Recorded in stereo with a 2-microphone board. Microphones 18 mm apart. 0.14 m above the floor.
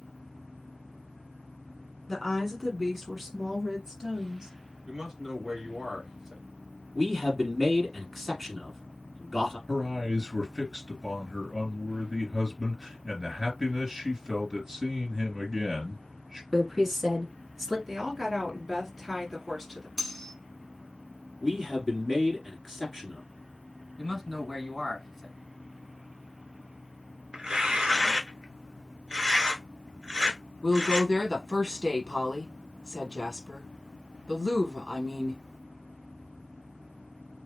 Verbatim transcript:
The eyes of the beast were small red stones. "We must know where you are," he said. "We have been made an exception of. Gotham." Her eyes were fixed upon her unworthy husband, and the happiness she felt at seeing him again. The priest said, "Slick." They all got out, and Beth tied the horse to them. "We have been made an exception of. We must know where you are," he said. "We'll go there the first day, Polly," said Jasper. "The Louvre, I mean."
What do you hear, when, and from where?
2.1 s a woman speaking: 25° left (ahead or behind), 1.3 m; by 4.5 s 15° right (ahead or behind), 1.6 m
4.9 s a man speaking: 15° right (ahead or behind), 2.0 m
7.0 s a man speaking: centre (ahead or behind), 1.6 m
9.7 s a man speaking: 15° right (ahead or behind), 2.5 m
16.5 s a woman speaking: centre (ahead or behind), 1.4 m
17.9 s a woman speaking: 10° right (ahead or behind), 1.6 m
20.0 s cutlery clinking: 20° left (ahead or behind), 0.6 m
21.4 s a man speaking: centre (ahead or behind), 1.9 m
24.0 s a man speaking: 5° right (ahead or behind), 1.1 m
27.3 s tearing paper: 55° right (ahead or behind), 0.7 m
30.6 s a woman speaking: 10° left (ahead or behind), 1.2 m